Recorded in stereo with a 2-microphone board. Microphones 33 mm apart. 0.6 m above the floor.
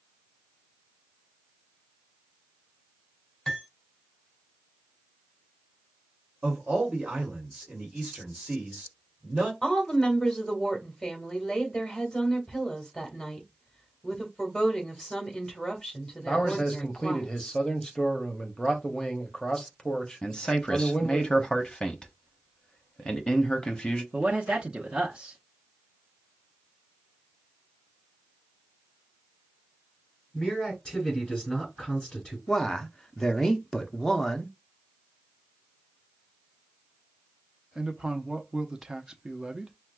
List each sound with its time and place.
3.5 s cutlery clinking: 5° left (ahead or behind), 2.5 m
6.4 s a man speaking: 25° right (ahead or behind), 1.7 m
9.6 s a woman speaking: 15° left (ahead or behind), 1.8 m
16.3 s a man speaking: 20° left (ahead or behind), 1.0 m
20.2 s a man speaking: 25° left (ahead or behind), 0.9 m
24.1 s a man speaking: 35° right (ahead or behind), 0.8 m
30.3 s a man speaking: 20° left (ahead or behind), 3 m
32.5 s a man speaking: 10° left (ahead or behind), 0.6 m
37.8 s a man speaking: 25° right (ahead or behind), 0.6 m